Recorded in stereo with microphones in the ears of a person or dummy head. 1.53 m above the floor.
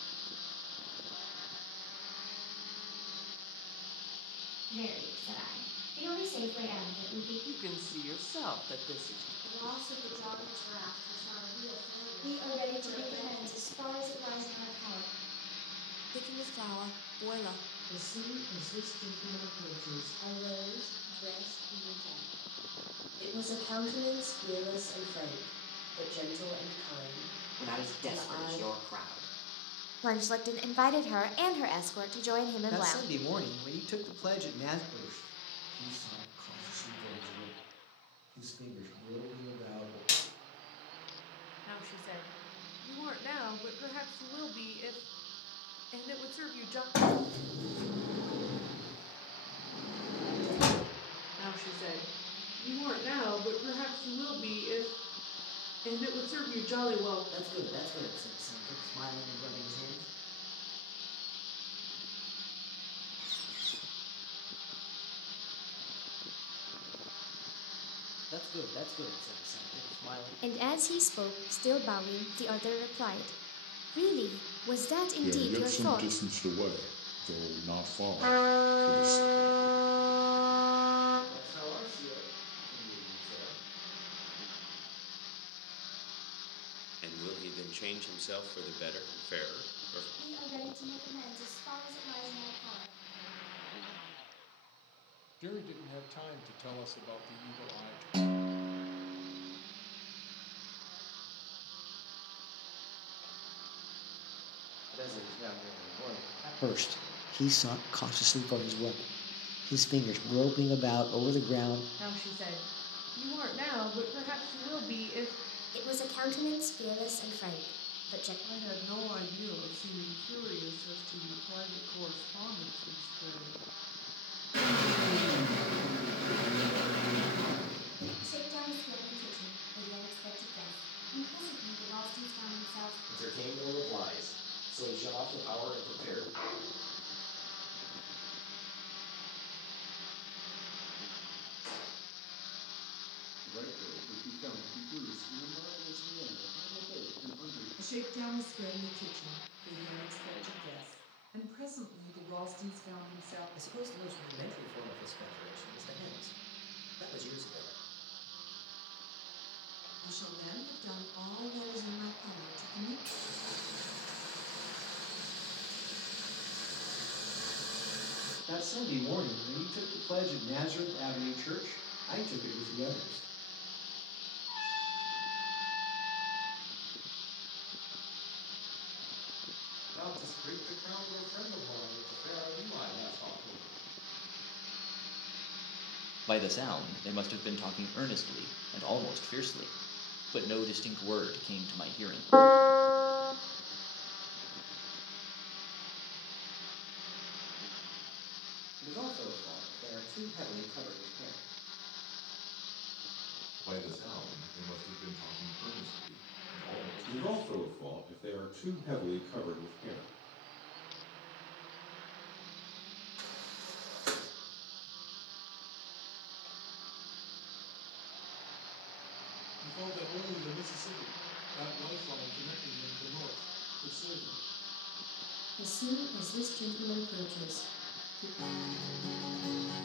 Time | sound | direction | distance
4.7 | a woman speaking | 10° right (ahead or behind) | 4.5 m
7.5 | a woman speaking | 10° left (ahead or behind) | 0.9 m
9.4 | a woman speaking | 35° right (ahead or behind) | 1.8 m
12.2 | a woman speaking | 30° right (ahead or behind) | 3 m
16.1 | a woman speaking | 75° left (ahead or behind) | 0.8 m
17.9 | a woman speaking | 15° left (ahead or behind) | 3.5 m
20.2 | a woman speaking | 35° left (ahead or behind) | 3 m
23.2 | a woman speaking | 25° right (ahead or behind) | 3 m
27.6 | a man speaking | 5° right (ahead or behind) | 2.5 m
30.0 | a woman speaking | 60° left (ahead or behind) | 0.6 m
32.7 | a man speaking | 80° left | 0.9 m
34.9 | a man speaking | 75° right (ahead or behind) | 2.5 m
40.1 | a snare drum | 45° left (ahead or behind) | 1.5 m
41.7 | a woman speaking | 45° left (ahead or behind) | 0.9 m
46.9 | a sliding door | 60° left (ahead or behind) | 2.5 m
51.4 | a woman speaking | 25° left (ahead or behind) | 2.5 m
57.3 | a man speaking | 5° right (ahead or behind) | 4.5 m
63.2 | a bird | 20° right (ahead or behind) | 2.5 m
68.3 | a man speaking | 30° left (ahead or behind) | 0.8 m
70.4 | a woman speaking | 65° left (ahead or behind) | 0.6 m
75.2 | a man speaking | 50° right (ahead or behind) | 0.7 m
78.2 | a trumpet | 55° right (ahead or behind) | 2.5 m
81.3 | a man speaking | 30° left (ahead or behind) | 2.5 m
87.0 | a man speaking | 60° left (ahead or behind) | 0.8 m
90.2 | a woman speaking | 45° left (ahead or behind) | 2.0 m
95.4 | a man speaking | 45° left (ahead or behind) | 0.9 m
98.1 | a guitar | 25° right (ahead or behind) | 0.5 m
104.9 | a man speaking | 15° right (ahead or behind) | 1.2 m
106.6 | a man speaking | 30° left (ahead or behind) | 0.5 m
112.0 | a woman speaking | 10° right (ahead or behind) | 1.3 m
115.7 | a woman speaking | 90° left | 1.1 m
118.4 | a woman speaking | 50° left (ahead or behind) | 1.1 m
124.5 | a drill | 70° right (ahead or behind) | 2.5 m
128.2 | a woman speaking | 75° left (ahead or behind) | 2 m
133.1 | a man speaking | 10° left (ahead or behind) | 4.5 m
136.3 | a clunk | 20° left (ahead or behind) | 0.9 m
141.6 | a gunshot | 45° left (ahead or behind) | 2.5 m
143.4 | a man speaking | 30° left (ahead or behind) | 2 m
147.8 | a woman speaking | 85° right | 1.8 m
153.6 | a man speaking | 60° right (ahead or behind) | 1.3 m
160.0 | a woman speaking | 85° right | 1.7 m
163.1 | boiling | 75° right (ahead or behind) | 1.1 m
168.5 | a man speaking | 25° left (ahead or behind) | 3 m
174.5 | a trumpet | 25° left (ahead or behind) | 1.6 m
180.0 | a man speaking | 45° left (ahead or behind) | 4 m
186.3 | a man speaking | 25° left (ahead or behind) | 0.8 m
192.3 | a piano | 10° right (ahead or behind) | 0.8 m
198.8 | a man speaking | 30° right (ahead or behind) | 2.5 m
203.6 | a man speaking | 20° left (ahead or behind) | 4 m
207.1 | a man speaking | 15° left (ahead or behind) | 3 m
213.2 | a sliding door | 80° right | 0.5 m
219.6 | a man speaking | 20° left (ahead or behind) | 4.5 m
225.6 | a woman speaking | 80° left | 1.8 m
228.4 | a guitar | 15° left (ahead or behind) | 0.7 m